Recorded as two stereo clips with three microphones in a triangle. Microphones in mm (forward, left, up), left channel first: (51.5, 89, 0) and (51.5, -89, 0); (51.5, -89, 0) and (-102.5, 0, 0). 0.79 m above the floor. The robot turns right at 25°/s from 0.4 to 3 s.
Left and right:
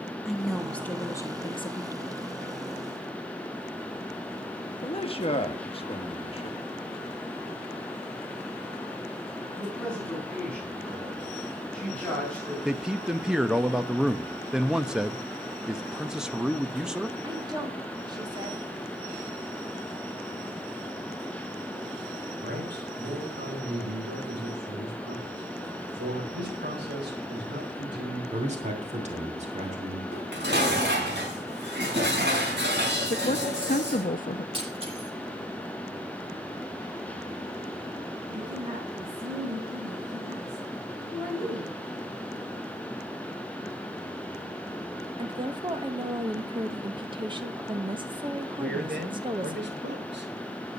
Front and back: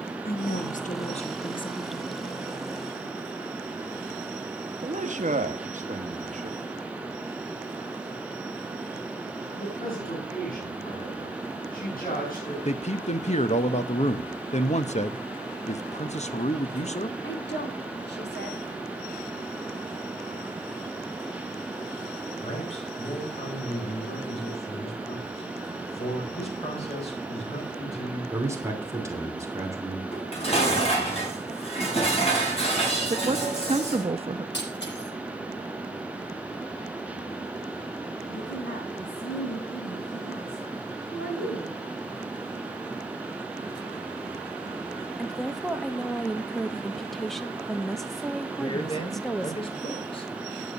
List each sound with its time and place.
0.2 s a woman speaking: straight ahead, 1.0 m; by 2.1 s 40° left, 1.0 m
4.8 s a man speaking: 135° left, 1.2 m
9.5 s a man speaking: 5° left, 5.5 m
12.7 s a man speaking: 5° right, 0.7 m
17.2 s a woman speaking: 25° right, 3 m
22.4 s a man speaking: 85° right, 5 m
28.3 s a man speaking: 135° right, 3 m
30.1 s dishes clattering: 85° right, 5 m
33.1 s a woman speaking: 105° left, 0.9 m
34.5 s breaking glass: 30° right, 9 m
38.3 s a woman speaking: 25° right, 8 m
45.2 s a woman speaking: 115° right, 1.1 m
48.6 s a man speaking: 90° right, 2.5 m